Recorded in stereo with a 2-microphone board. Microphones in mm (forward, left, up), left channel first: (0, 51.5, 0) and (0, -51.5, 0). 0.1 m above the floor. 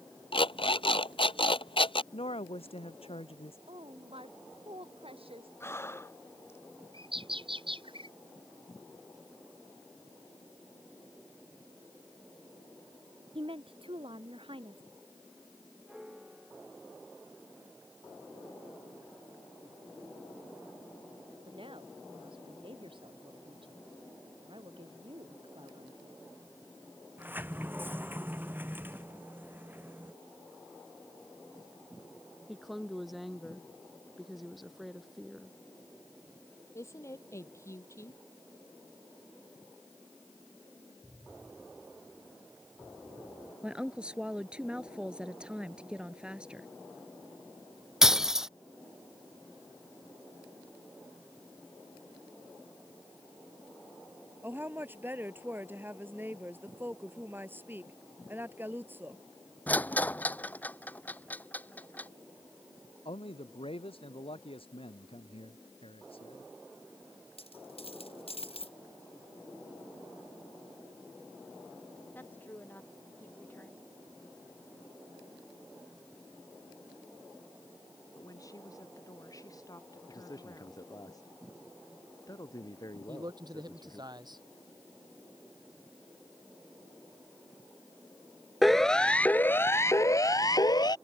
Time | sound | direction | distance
0.3 | an alarm clock | 65° left (ahead or behind) | ?
2.1 | a woman speaking | 80° left | ?
3.7 | a woman speaking | 75° right (ahead or behind) | ?
5.6 | breathing | 25° left (ahead or behind) | ?
6.9 | a bird | 60° right (ahead or behind) | ?
13.3 | a woman speaking | 65° right (ahead or behind) | ?
15.9 | a piano | 10° right (ahead or behind) | ?
21.4 | a woman speaking | 60° right (ahead or behind) | ?
27.2 | a sliding door | 20° right (ahead or behind) | ?
32.5 | a woman speaking | centre (ahead or behind) | ?
36.8 | a woman speaking | 30° left (ahead or behind) | ?
41.0 | an explosion | 85° right | ?
43.6 | a woman speaking | 10° right (ahead or behind) | ?
48.0 | breaking glass | 5° right (ahead or behind) | ?
54.4 | a woman speaking | 20° right (ahead or behind) | ?
59.7 | a rattle | 15° left (ahead or behind) | ?
63.0 | a man speaking | 70° left (ahead or behind) | ?
67.4 | a dropped coin | 80° left | ?
72.2 | a woman speaking | 20° left (ahead or behind) | ?
78.2 | a woman speaking | 35° left (ahead or behind) | ?
80.1 | a man speaking | 40° left (ahead or behind) | ?
83.1 | a man speaking | 45° right (ahead or behind) | ?
88.6 | a siren | centre (ahead or behind) | ?